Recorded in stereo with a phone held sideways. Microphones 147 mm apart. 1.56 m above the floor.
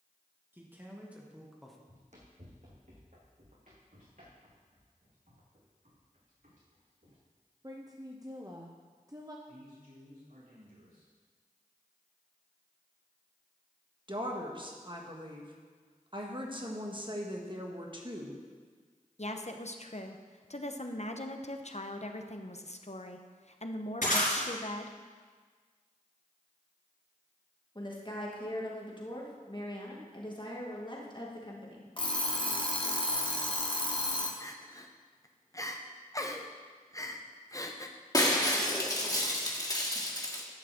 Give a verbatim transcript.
He carried a book of Bring to me Dilla. Dilla. These Jews are dangerous. Daughters, I believe. I heard someone say that there were two. Yes, it was true. To this imaginative child, everything was a story, and the more books she read. When the sky cleared over the dwarf, Mariana and Desire were left of the company.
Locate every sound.
0.5 s a man speaking: 15° right (ahead or behind), 2 m; by 1.8 s centre (ahead or behind), 1.2 m
1.9 s running footsteps: 50° right (ahead or behind), 3 m; by 7.2 s 65° right (ahead or behind), 7 m
7.6 s a woman speaking: 25° right (ahead or behind), 0.8 m
9.5 s a man speaking: 80° right, 4.5 m
14.1 s a woman speaking: 35° right (ahead or behind), 1.6 m
19.2 s a woman speaking: 50° left (ahead or behind), 0.8 m
24.0 s breaking glass: 60° left (ahead or behind), 3.5 m
27.8 s a woman speaking: 35° left (ahead or behind), 2 m
32.0 s an alarm clock: 35° left (ahead or behind), 1.2 m
34.4 s crying: 20° left (ahead or behind), 0.8 m
38.1 s breaking glass: 25° left (ahead or behind), 1.5 m